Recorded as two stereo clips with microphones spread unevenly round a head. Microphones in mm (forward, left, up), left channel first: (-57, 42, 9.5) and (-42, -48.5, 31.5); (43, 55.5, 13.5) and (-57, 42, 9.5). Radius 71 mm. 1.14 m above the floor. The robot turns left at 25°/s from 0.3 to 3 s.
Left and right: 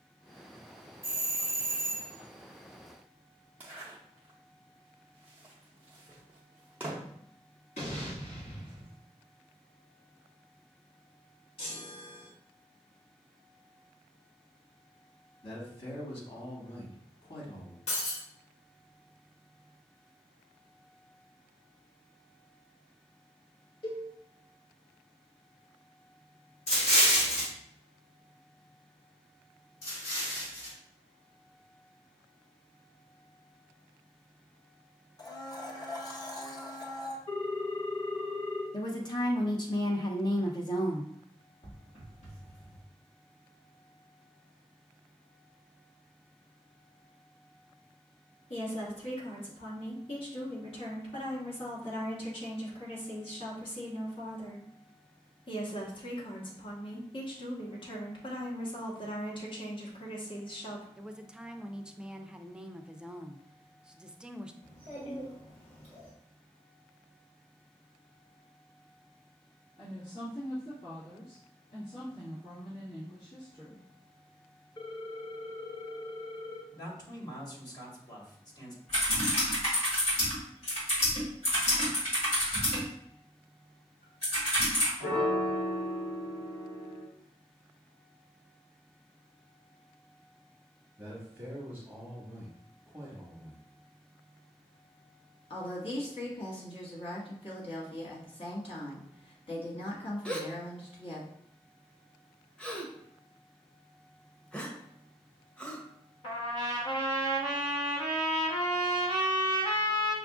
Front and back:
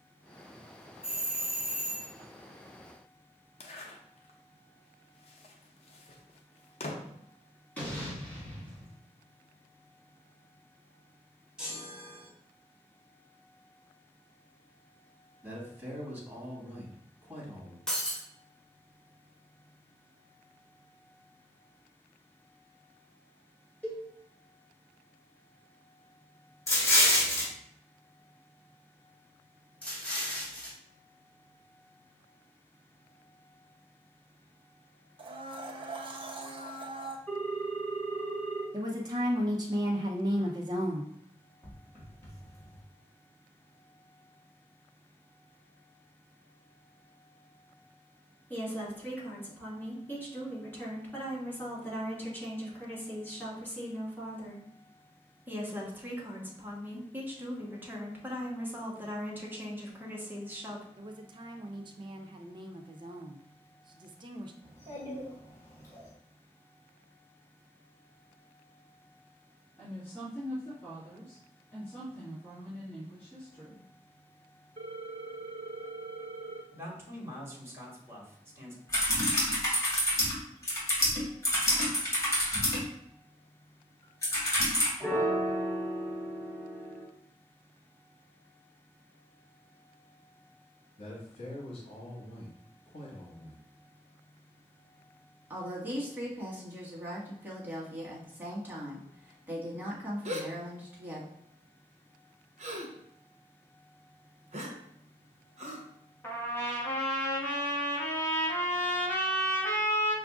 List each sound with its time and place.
1.0 s a doorbell: 115° right, 0.9 m; by 2.1 s 145° right, 0.9 m
3.6 s a zipper: 10° right, 0.5 m
7.8 s an explosion: 80° left, 2 m
11.6 s a chime: 105° left, 2.0 m
15.4 s a man speaking: 110° left, 1.8 m
17.9 s breaking glass: 90° left, 1.4 m
23.8 s a cowbell: 85° left, 1.8 m
26.7 s an explosion: 65° left, 2.0 m
29.8 s an explosion: 85° left, 2 m
35.2 s a blender: 150° left, 0.7 m
37.3 s a ringtone: 75° left, 1.9 m
38.7 s a woman speaking: 135° left, 0.6 m
41.6 s footsteps: 80° left, 2 m; by 42.8 s 55° left, 1.9 m
48.5 s a woman speaking: 80° left, 1.9 m
55.5 s a woman speaking: 115° left, 1.2 m
61.0 s a woman speaking: 175° right, 0.5 m
64.6 s a child speaking: 65° left, 2 m
69.8 s a woman speaking: 80° left, 1.8 m
74.8 s a ringtone: 150° left, 1.1 m
76.7 s a man speaking: 125° left, 1.5 m
78.9 s typing on a keyboard: 65° left, 2 m
85.0 s a piano: 80° left, 2 m
91.0 s a man speaking: 5° left, 0.9 m
95.5 s a woman speaking: 115° left, 1.7 m
100.2 s a gasp: straight behind, 0.8 m
106.2 s a trumpet: 75° left, 1.0 m